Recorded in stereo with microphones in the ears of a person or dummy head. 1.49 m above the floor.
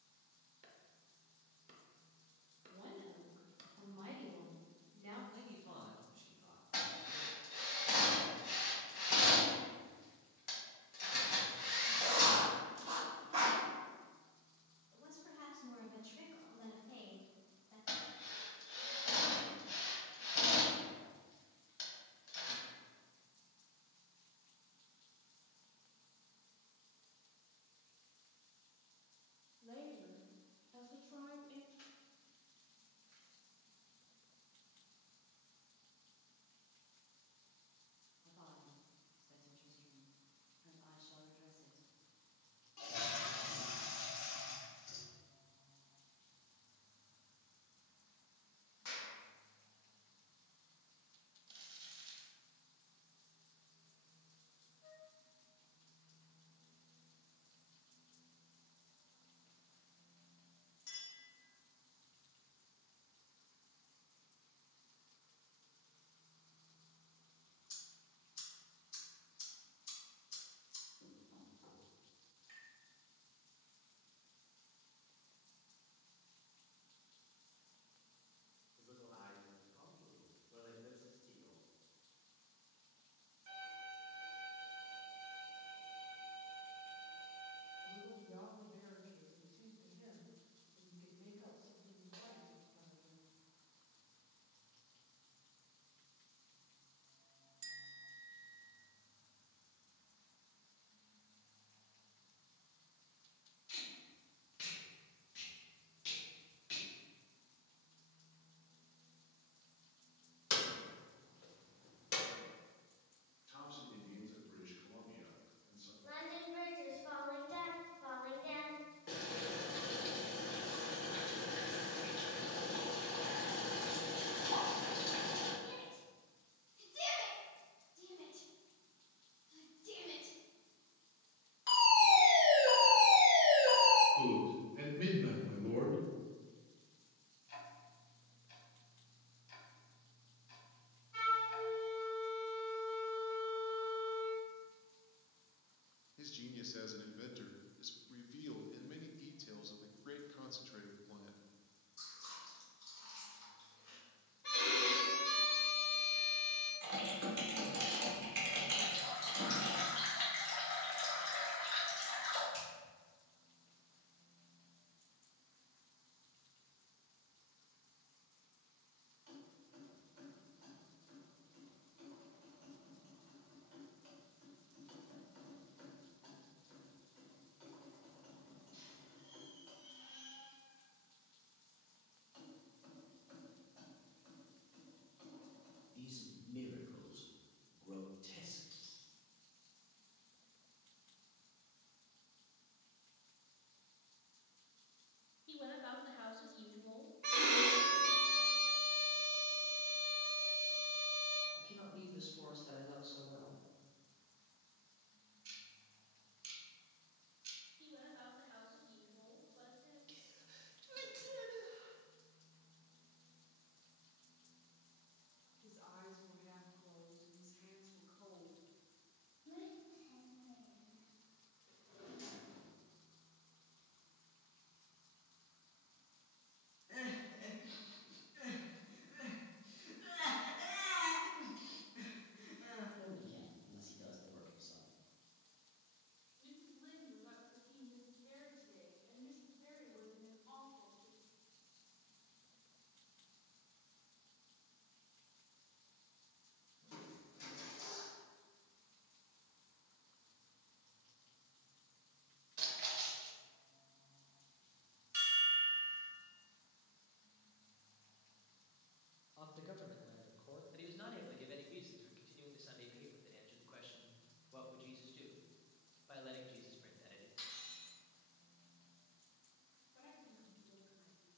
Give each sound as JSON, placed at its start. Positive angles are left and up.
{"t": 0.6, "sound": "chopping", "side_deg": -40, "distance_m": 0.6}
{"t": 2.7, "sound": "a woman speaking", "side_deg": -30, "distance_m": 0.6}
{"t": 5.3, "sound": "a man speaking", "side_deg": -65, "distance_m": 0.9}
{"t": 6.7, "sound": "a drill", "side_deg": 45, "distance_m": 1.1}
{"t": 12.0, "sound": "writing", "side_deg": -30, "distance_m": 0.8}
{"t": 14.9, "sound": "a woman speaking", "side_deg": 15, "distance_m": 1.6}
{"t": 17.9, "sound": "a drill", "side_deg": 75, "distance_m": 1.3}
{"t": 29.6, "sound": "a woman speaking", "side_deg": 5, "distance_m": 0.7}
{"t": 31.7, "sound": "crushing", "side_deg": 60, "distance_m": 1.4}
{"t": 38.2, "sound": "a woman speaking", "side_deg": 85, "distance_m": 1.5}
{"t": 42.8, "sound": "a toilet flushing", "side_deg": 75, "distance_m": 0.7}
{"t": 48.9, "sound": "a clap", "side_deg": 60, "distance_m": 0.9}
{"t": 51.5, "sound": "crumpling", "side_deg": -25, "distance_m": 0.5}
{"t": 54.8, "sound": "a flute", "side_deg": 50, "distance_m": 0.5}
{"t": 60.9, "sound": "a clink", "side_deg": 60, "distance_m": 1.5}
{"t": 67.7, "sound": "ticking", "side_deg": 75, "distance_m": 1.9}
{"t": 71.0, "sound": "knocking", "side_deg": 60, "distance_m": 1.6}
{"t": 72.5, "sound": "tapping", "side_deg": -35, "distance_m": 1.4}
{"t": 78.8, "sound": "a man speaking", "side_deg": 5, "distance_m": 1.2}
{"t": 83.5, "sound": "a violin", "side_deg": -40, "distance_m": 1.4}
{"t": 87.8, "sound": "a woman speaking", "side_deg": 45, "distance_m": 2.0}
{"t": 92.1, "sound": "a snare drum", "side_deg": -75, "distance_m": 0.6}
{"t": 97.6, "sound": "a bell", "side_deg": -75, "distance_m": 0.7}
{"t": 103.7, "sound": "tape being pulled", "side_deg": 70, "distance_m": 0.8}
{"t": 110.5, "sound": "hammering", "side_deg": 80, "distance_m": 1.1}
{"t": 113.5, "sound": "a man speaking", "side_deg": 55, "distance_m": 1.6}
{"t": 116.0, "sound": "singing", "side_deg": 10, "distance_m": 1.1}
{"t": 119.1, "sound": "boiling", "side_deg": 70, "distance_m": 1.5}
{"t": 125.6, "sound": "a shout", "side_deg": 70, "distance_m": 1.4}
{"t": 131.7, "sound": "a fire alarm", "side_deg": 50, "distance_m": 1.8}
{"t": 134.2, "sound": "a man speaking", "side_deg": -50, "distance_m": 1.1}
{"t": 137.5, "sound": "ticking", "side_deg": 50, "distance_m": 0.9}
{"t": 141.1, "sound": "a flute", "side_deg": 15, "distance_m": 1.6}
{"t": 146.2, "sound": "a man speaking", "side_deg": 70, "distance_m": 0.5}
{"t": 152.0, "sound": "chewing", "side_deg": 75, "distance_m": 2.0}
{"t": 154.4, "sound": "a violin", "side_deg": 60, "distance_m": 1.5}
{"t": 156.8, "sound": "typing on a keyboard", "side_deg": -60, "distance_m": 0.7}
{"t": 158.8, "sound": "a running tap", "side_deg": 45, "distance_m": 0.8}
{"t": 162.5, "sound": "a finger snap", "side_deg": 30, "distance_m": 1.8}
{"t": 169.3, "sound": "keys jangling", "side_deg": -45, "distance_m": 1.0}
{"t": 174.9, "sound": "keys jangling", "side_deg": 10, "distance_m": 1.4}
{"t": 178.7, "sound": "a squeak", "side_deg": -20, "distance_m": 1.0}
{"t": 182.3, "sound": "keys jangling", "side_deg": -5, "distance_m": 1.3}
{"t": 185.9, "sound": "a man speaking", "side_deg": 50, "distance_m": 1.5}
{"t": 188.7, "sound": "a dropped coin", "side_deg": 55, "distance_m": 1.8}
{"t": 195.5, "sound": "a woman speaking", "side_deg": 60, "distance_m": 0.7}
{"t": 197.2, "sound": "a violin", "side_deg": -55, "distance_m": 0.5}
{"t": 201.5, "sound": "a woman speaking", "side_deg": 30, "distance_m": 1.7}
{"t": 205.4, "sound": "ticking", "side_deg": -75, "distance_m": 0.7}
{"t": 207.8, "sound": "a woman speaking", "side_deg": -45, "distance_m": 1.0}
{"t": 210.1, "sound": "a sneeze", "side_deg": -45, "distance_m": 0.6}
{"t": 215.6, "sound": "a woman speaking", "side_deg": 50, "distance_m": 1.3}
{"t": 219.4, "sound": "a child speaking", "side_deg": 40, "distance_m": 1.6}
{"t": 221.7, "sound": "a drawer", "side_deg": 70, "distance_m": 1.5}
{"t": 226.9, "sound": "crying", "side_deg": 40, "distance_m": 1.5}
{"t": 233.0, "sound": "a man speaking", "side_deg": 65, "distance_m": 0.9}
{"t": 236.4, "sound": "a woman speaking", "side_deg": 20, "distance_m": 1.4}
{"t": 246.8, "sound": "crushing", "side_deg": 75, "distance_m": 1.1}
{"t": 252.6, "sound": "a splash", "side_deg": -45, "distance_m": 0.6}
{"t": 255.1, "sound": "a chime", "side_deg": -10, "distance_m": 0.9}
{"t": 259.4, "sound": "a man speaking", "side_deg": 25, "distance_m": 0.5}
{"t": 260.7, "sound": "a man speaking", "side_deg": 5, "distance_m": 0.7}
{"t": 267.4, "sound": "cutlery clinking", "side_deg": 70, "distance_m": 2.0}
{"t": 269.9, "sound": "a woman speaking", "side_deg": 75, "distance_m": 1.8}